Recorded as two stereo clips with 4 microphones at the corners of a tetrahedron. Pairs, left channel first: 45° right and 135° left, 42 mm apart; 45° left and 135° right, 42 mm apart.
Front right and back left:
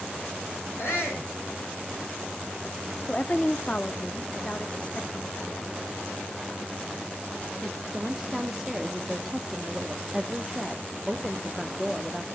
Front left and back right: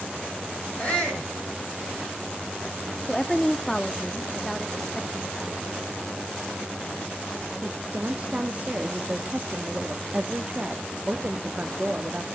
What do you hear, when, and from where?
0.8 s a shout: 15° right, 6.5 m
3.1 s a woman speaking: 20° right, 0.9 m
7.6 s a woman speaking: 145° right, 0.7 m